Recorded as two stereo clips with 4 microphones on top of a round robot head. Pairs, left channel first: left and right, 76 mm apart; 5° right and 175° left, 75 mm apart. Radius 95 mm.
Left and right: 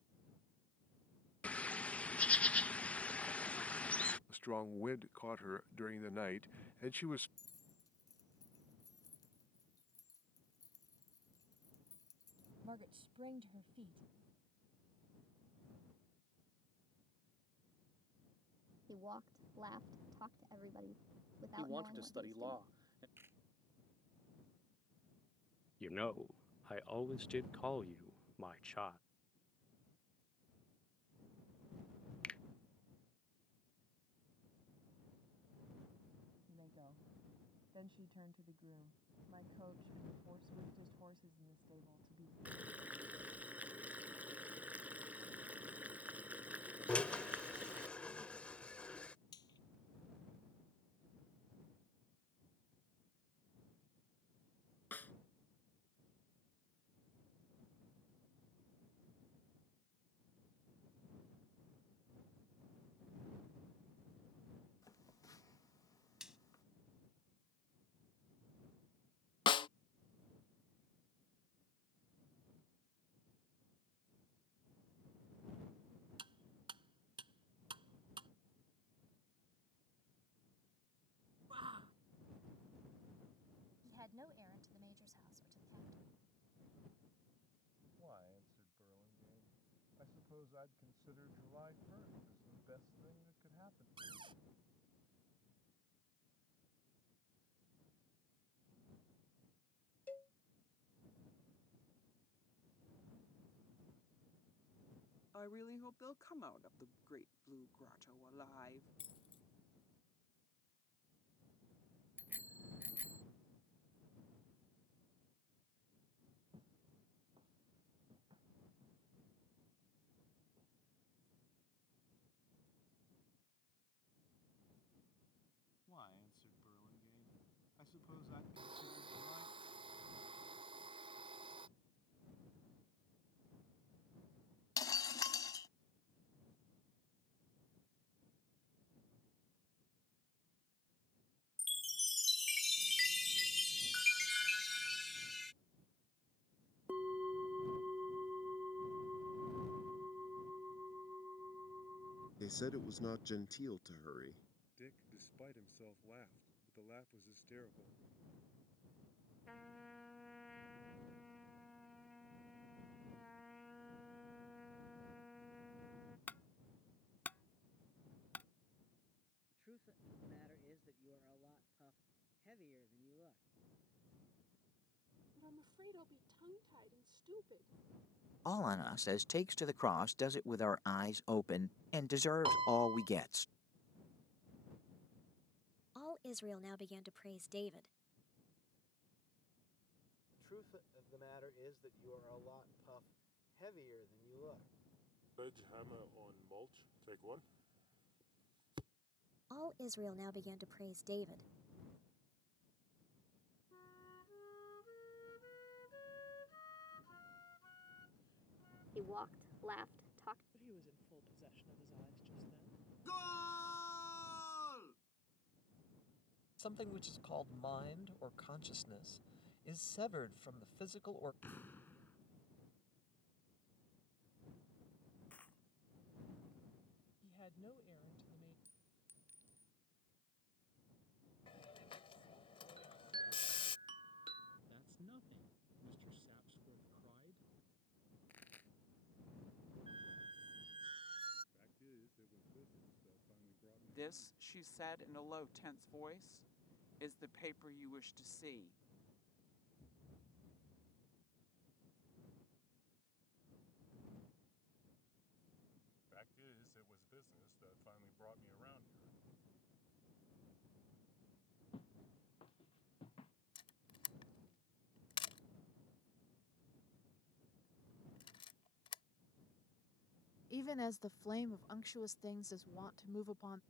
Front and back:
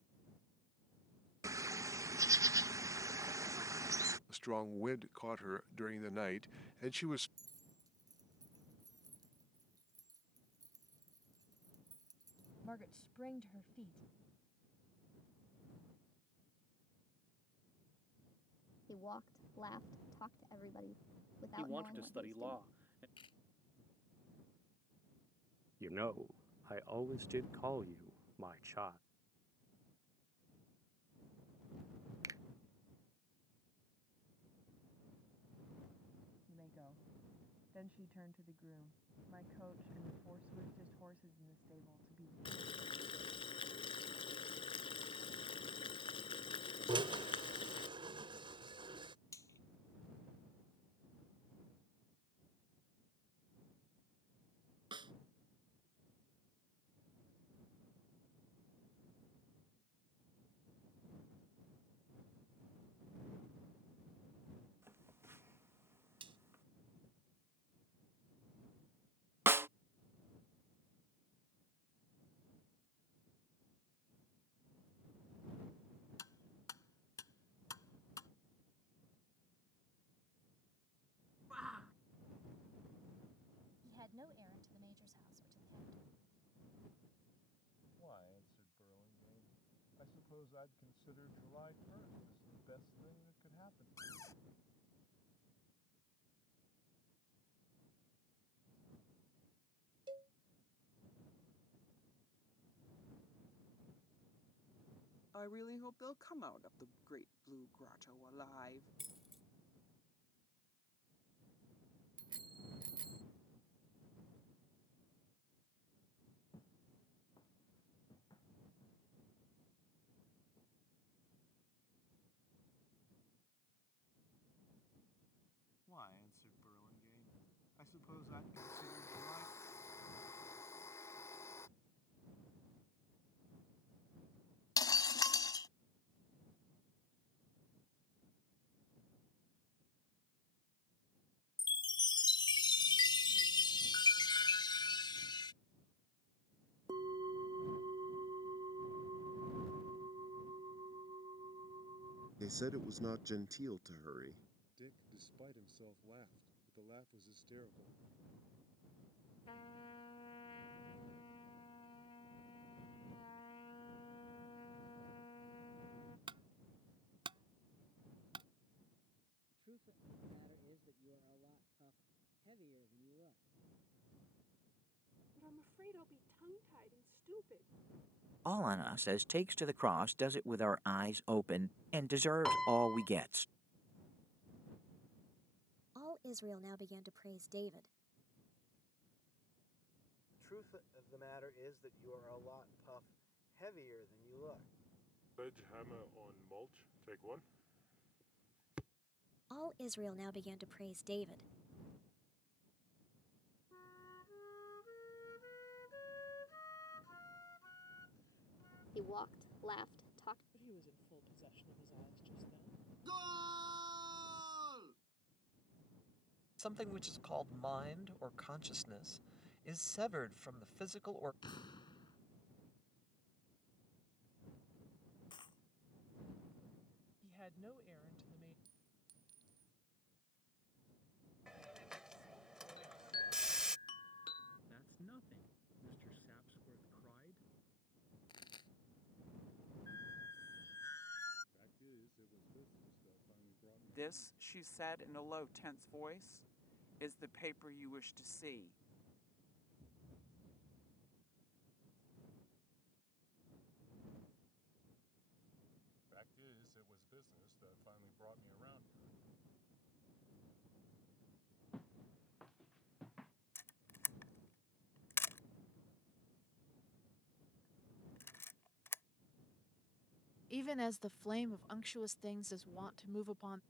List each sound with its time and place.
1.4 s a bird: 160° left
4.3 s a man speaking: 85° left
7.4 s keys jangling: 135° left
12.6 s a woman speaking: 85° right
18.9 s a woman speaking: 50° right
21.6 s a man speaking: 120° right
23.2 s a camera shutter: 25° right
25.8 s a man speaking: 165° left
32.2 s a finger snap: 165° left
36.5 s a woman speaking: 110° right
42.5 s boiling: 15° right
46.9 s a drill: 165° left
49.3 s frying: 45° left
54.9 s a snare drum: 160° left
64.8 s a phone buzzing: 125° left
66.2 s frying: 175° right
69.5 s a snare drum: 115° left
76.2 s cutlery clinking: 60° right
81.5 s a shout: 100° right
83.8 s a woman speaking: 135° right
88.0 s a man speaking: 35° right
94.0 s a cupboard door: 60° right
100.1 s a cowbell: 160° left
105.3 s a woman speaking: 35° left
109.0 s keys jangling: 90° left
112.2 s a bicycle bell: 155° right
116.5 s footsteps: 55° right; by 120.7 s 50° right
125.9 s a man speaking: 50° left
128.6 s a blender: 65° right
134.8 s breaking glass: 35° left
141.6 s a chime: straight ahead
146.9 s a bell: 160° right
152.4 s a man speaking: 130° left
154.8 s a man speaking: 155° left
159.5 s a trumpet: 5° left
166.3 s a clunk: 160° left
169.5 s a man speaking: 170° right
175.4 s a woman speaking: 115° right
178.4 s a man speaking: 125° left
182.4 s a piano: 90° right
185.9 s a woman speaking: 175° right
190.3 s a man speaking: 45° left
195.4 s hammering: 110° right
199.5 s a woman speaking: 100° right
203.7 s a flute: 45° left
208.9 s a woman speaking: 20° right
210.5 s a woman speaking: 5° left
213.0 s a shout: 150° left
216.6 s a man speaking: 90° left
221.4 s an explosion: 20° left
225.3 s a dropped coin: 15° left
227.2 s a woman speaking: 90° left
228.7 s a clink: 150° right
231.5 s a hiss: 95° left
232.8 s a chime: 45° right
234.7 s a man speaking: 80° right
238.3 s a pop: 20° left
239.9 s a squeak: 65° right
241.5 s a man speaking: 25° left
243.8 s a woman speaking: 45° left
249.8 s a thud: 145° left
256.1 s a man speaking: 145° left
261.7 s footsteps: 75° left; by 263.3 s 85° left
263.6 s a camera shutter: 55° left
270.5 s a woman speaking: 80° left